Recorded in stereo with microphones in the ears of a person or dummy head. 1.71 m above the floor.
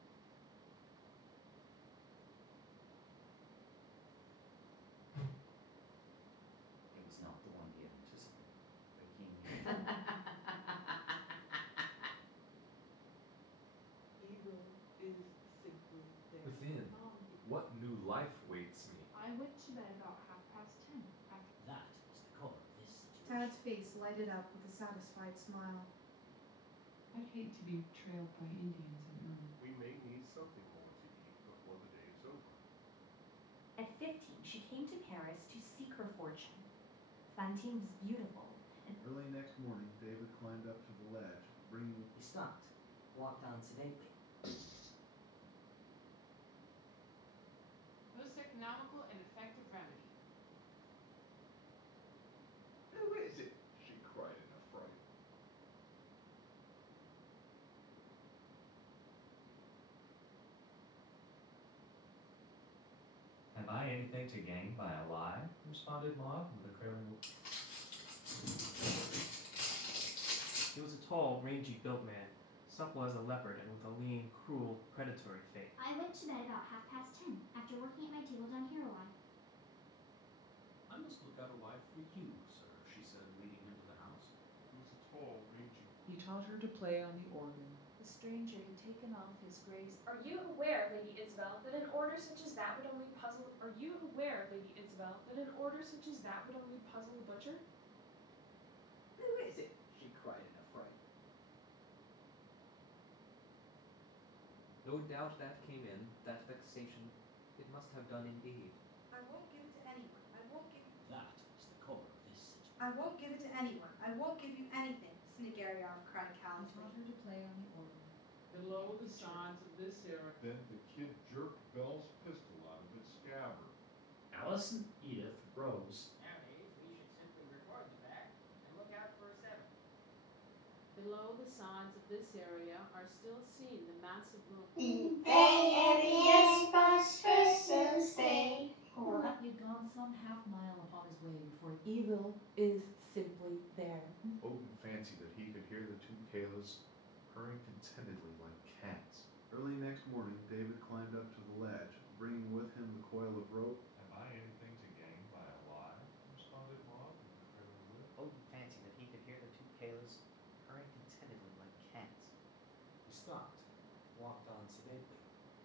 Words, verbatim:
It was not the one he had anticipated. But he Evil is simply there. Within, what new life waits me? I went to bed about half past ten. After that was the core of this situation. Tad's face lighted up with a satisfied smile. I'd hate to be trailed by Indians in Irma. We may need something more to eat before the day is over. At fifteen, she came to Paris to seek her fortune. Fantine was beautiful, and early next morning, David climbed up to the ledge, bringing... He stopped, walked on sedately. Most economical and effective remedy. Who is it? She cried in affright. Have I anything to gain by a lie? Responded Maud with a curling... He was a tall, rangy-built man, supple as a leopard and with a lean, cruel, predatory face. I went to bed about half past ten, after working at my table down here a while. I must look out a wife for you, sir, she said, leading him to the house. He was a tall, rangy... He taught her to play on the organ. The stranger had taken off his grey... Are you aware, Lady Isabel, that an order such as that would only puzzle... Are you aware, Lady Isabel, that an order such as that would only puzzle a butcher? Who is it? She cried in affright. No doubt that came in, that vexation. It must have done indeed. I won't give it to anyone. I won't give you... That was the core of this situation. I won't give it to anyone. I won't give you anything, Snegiryov cried callously. He taught her to play on the organ. Below the signs of this era... Then the kid jerked Belle's pistol out of its scabbard. Allison, Edith, Rose... Nowadays, we should simply record the fact and look out for a seven. Below the signs of this area are still seen the massive room... He had gone some half mile upon his way before... Evil is simply there. Odin fancied that he could hear the two Kalas purring contentedly like cats. Early next morning, David climbed up to the ledge, bringing with him the coil of rope. Have I anything to gain by a lie? Responded Maud with a curling lip. Odin fancied that he could hear the two Kalas purring contentedly like cats. He stopped, walked on sedately.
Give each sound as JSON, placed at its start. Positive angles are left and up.
{"t": 5.1, "sound": "a whoosh", "side_deg": 50, "distance_m": 1.2}
{"t": 6.9, "sound": "a man speaking", "side_deg": -40, "distance_m": 0.7}
{"t": 9.4, "sound": "laughter", "side_deg": 55, "distance_m": 0.9}
{"t": 14.2, "sound": "a woman speaking", "side_deg": 35, "distance_m": 0.8}
{"t": 16.4, "sound": "a man speaking", "side_deg": -65, "distance_m": 0.9}
{"t": 19.1, "sound": "a woman speaking", "side_deg": 60, "distance_m": 0.9}
{"t": 21.6, "sound": "a man speaking", "side_deg": 10, "distance_m": 1.4}
{"t": 23.2, "sound": "a woman speaking", "side_deg": -45, "distance_m": 1.1}
{"t": 27.1, "sound": "a woman speaking", "side_deg": 30, "distance_m": 1.3}
{"t": 29.6, "sound": "a man speaking", "side_deg": -55, "distance_m": 0.6}
{"t": 33.8, "sound": "a woman speaking", "side_deg": 10, "distance_m": 1.0}
{"t": 39.0, "sound": "a man speaking", "side_deg": 0, "distance_m": 1.9}
{"t": 42.1, "sound": "a man speaking", "side_deg": 50, "distance_m": 0.9}
{"t": 44.4, "sound": "writing", "side_deg": 30, "distance_m": 2.0}
{"t": 48.1, "sound": "a woman speaking", "side_deg": 30, "distance_m": 1.2}
{"t": 52.9, "sound": "a man speaking", "side_deg": 35, "distance_m": 0.8}
{"t": 63.5, "sound": "a man speaking", "side_deg": 25, "distance_m": 1.6}
{"t": 67.2, "sound": "crumpling", "side_deg": 45, "distance_m": 1.3}
{"t": 70.8, "sound": "a man speaking", "side_deg": 55, "distance_m": 1.8}
{"t": 75.8, "sound": "a woman speaking", "side_deg": 55, "distance_m": 1.8}
{"t": 80.9, "sound": "a man speaking", "side_deg": 20, "distance_m": 1.1}
{"t": 84.7, "sound": "a man speaking", "side_deg": 55, "distance_m": 1.9}
{"t": 86.1, "sound": "a woman speaking", "side_deg": -10, "distance_m": 0.6}
{"t": 88.0, "sound": "a woman speaking", "side_deg": -15, "distance_m": 0.6}
{"t": 90.1, "sound": "a woman speaking", "side_deg": -15, "distance_m": 1.1}
{"t": 93.6, "sound": "a woman speaking", "side_deg": -35, "distance_m": 1.1}
{"t": 99.2, "sound": "a man speaking", "side_deg": 45, "distance_m": 0.6}
{"t": 104.8, "sound": "a man speaking", "side_deg": 45, "distance_m": 0.7}
{"t": 109.1, "sound": "a woman speaking", "side_deg": -30, "distance_m": 0.7}
{"t": 111.0, "sound": "a man speaking", "side_deg": -25, "distance_m": 0.7}
{"t": 112.8, "sound": "a woman speaking", "side_deg": 50, "distance_m": 1.3}
{"t": 116.6, "sound": "a woman speaking", "side_deg": 50, "distance_m": 1.9}
{"t": 118.5, "sound": "a woman speaking", "side_deg": -10, "distance_m": 1.1}
{"t": 120.4, "sound": "a man speaking", "side_deg": 30, "distance_m": 1.2}
{"t": 124.3, "sound": "a man speaking", "side_deg": -10, "distance_m": 1.1}
{"t": 126.2, "sound": "a man speaking", "side_deg": 10, "distance_m": 1.8}
{"t": 130.9, "sound": "a woman speaking", "side_deg": -5, "distance_m": 0.5}
{"t": 134.8, "sound": "singing", "side_deg": 15, "distance_m": 1.1}
{"t": 139.4, "sound": "a woman speaking", "side_deg": 55, "distance_m": 1.9}
{"t": 141.8, "sound": "a woman speaking", "side_deg": -30, "distance_m": 0.6}
{"t": 144.4, "sound": "a man speaking", "side_deg": -10, "distance_m": 0.6}
{"t": 149.5, "sound": "a man speaking", "side_deg": -70, "distance_m": 0.5}
{"t": 154.0, "sound": "a man speaking", "side_deg": 45, "distance_m": 1.6}
{"t": 158.2, "sound": "a man speaking", "side_deg": -10, "distance_m": 0.5}
{"t": 163.1, "sound": "a man speaking", "side_deg": 25, "distance_m": 0.7}